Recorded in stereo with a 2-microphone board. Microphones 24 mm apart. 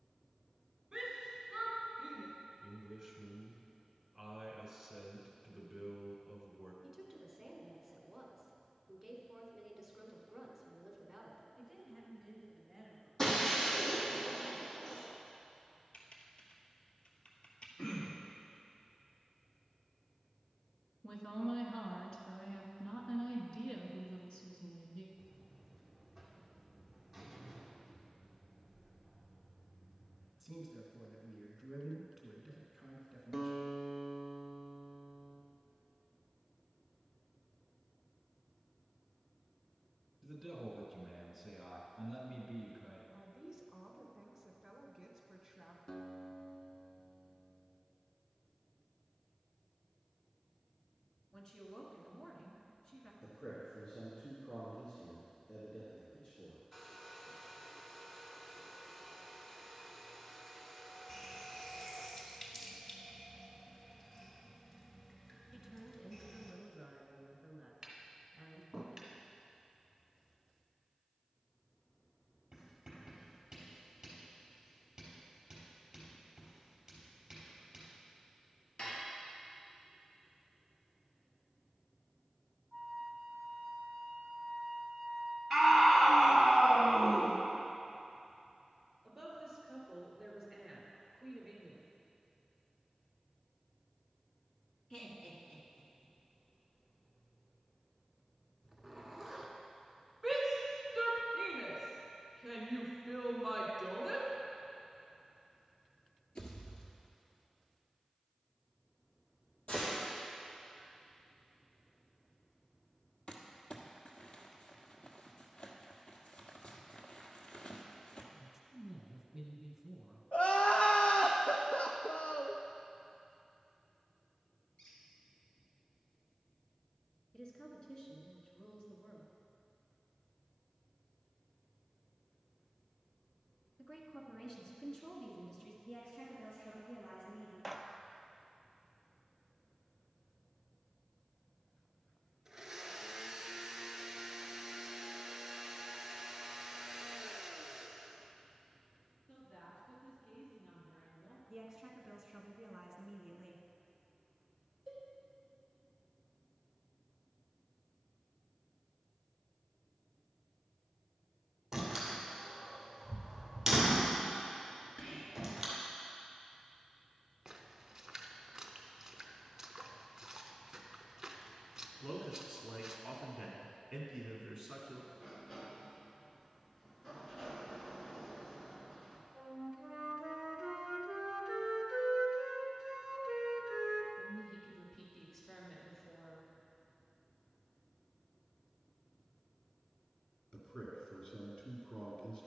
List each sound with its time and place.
0.9 s a shout: 20° right (ahead or behind), 2 m; by 2.3 s centre (ahead or behind), 2.5 m
2.6 s a man speaking: 10° right (ahead or behind), 1.7 m
6.8 s a woman speaking: 10° right (ahead or behind), 1.4 m
11.6 s a woman speaking: 5° left (ahead or behind), 1.6 m
13.2 s breaking glass: 25° left (ahead or behind), 3 m
15.9 s typing on a keyboard: 55° left (ahead or behind), 1.0 m
17.8 s throat clearing: 40° left (ahead or behind), 2.0 m
21.0 s a woman speaking: 35° left (ahead or behind), 1.3 m
25.2 s a buzzer: 5° right (ahead or behind), 1.8 m
30.4 s a man speaking: 5° right (ahead or behind), 1.4 m
33.3 s a guitar: 5° right (ahead or behind), 1.0 m
40.2 s a man speaking: centre (ahead or behind), 1.5 m
43.1 s a woman speaking: 5° right (ahead or behind), 1.0 m
45.9 s a guitar: 20° left (ahead or behind), 0.8 m
51.3 s a woman speaking: 25° left (ahead or behind), 1.7 m
53.2 s a man speaking: 40° left (ahead or behind), 1.9 m
56.7 s a hair dryer: 10° left (ahead or behind), 1.0 m
61.1 s a running tap: 15° left (ahead or behind), 1.3 m
65.5 s a woman speaking: 10° right (ahead or behind), 1.2 m
67.8 s tapping: 20° right (ahead or behind), 1.6 m
72.5 s writing: 15° right (ahead or behind), 3.5 m
78.8 s dishes clattering: 45° left (ahead or behind), 1.8 m
82.7 s a flute: 35° left (ahead or behind), 1.5 m
85.5 s a scream: 10° left (ahead or behind), 2.5 m
89.0 s a woman speaking: centre (ahead or behind), 2.5 m
94.9 s laughter: 35° left (ahead or behind), 1.9 m
98.6 s a zipper: 5° left (ahead or behind), 1.1 m
100.2 s a shout: 5° right (ahead or behind), 1.3 m
106.3 s a pop: 45° left (ahead or behind), 1.3 m
109.7 s a gunshot: 55° left (ahead or behind), 3 m
113.3 s crumpling: 50° left (ahead or behind), 1.2 m
118.3 s a man speaking: 15° right (ahead or behind), 1.5 m
120.3 s crying: 70° left (ahead or behind), 1.0 m
124.8 s a squeak: 55° left (ahead or behind), 1.9 m
127.3 s a woman speaking: 35° left (ahead or behind), 1.5 m
133.8 s a woman speaking: 20° left (ahead or behind), 1.6 m
135.8 s a woman speaking: 50° left (ahead or behind), 3 m
137.6 s a gunshot: 5° left (ahead or behind), 0.5 m
142.4 s a blender: 15° right (ahead or behind), 0.7 m
149.3 s a woman speaking: 55° left (ahead or behind), 2.5 m
151.5 s a woman speaking: 30° right (ahead or behind), 1.3 m
154.9 s a cowbell: 10° right (ahead or behind), 3 m
161.7 s a door slam: 10° right (ahead or behind), 2 m
165.0 s whispering: 45° left (ahead or behind), 1.9 m
167.4 s a splash: 20° right (ahead or behind), 0.7 m
172.0 s a man speaking: centre (ahead or behind), 1.1 m
175.1 s a sliding door: 20° left (ahead or behind), 1.7 m
179.3 s a flute: 20° right (ahead or behind), 0.9 m
184.2 s a woman speaking: 15° left (ahead or behind), 1.4 m
190.5 s a man speaking: 40° left (ahead or behind), 2 m